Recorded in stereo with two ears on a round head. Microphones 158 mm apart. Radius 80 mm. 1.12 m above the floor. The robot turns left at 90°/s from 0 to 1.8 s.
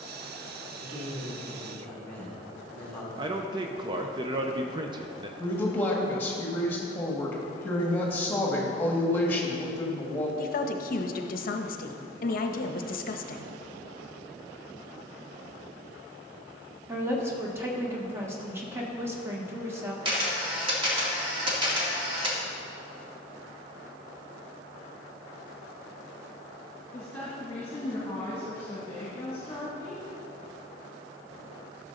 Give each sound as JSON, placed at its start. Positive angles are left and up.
{"t": 0.8, "sound": "a man speaking", "azimuth_deg": -100, "distance_m": 2.5}
{"t": 3.2, "sound": "a man speaking", "side_deg": -25, "distance_m": 0.6}
{"t": 5.4, "sound": "a woman speaking", "side_deg": 10, "distance_m": 1.7}
{"t": 10.4, "sound": "a woman speaking", "side_deg": 55, "distance_m": 0.8}
{"t": 16.9, "sound": "a woman speaking", "side_deg": -15, "distance_m": 1.2}
{"t": 20.1, "sound": "a camera shutter", "side_deg": -30, "distance_m": 1.9}
{"t": 26.9, "sound": "a woman speaking", "side_deg": 15, "distance_m": 1.9}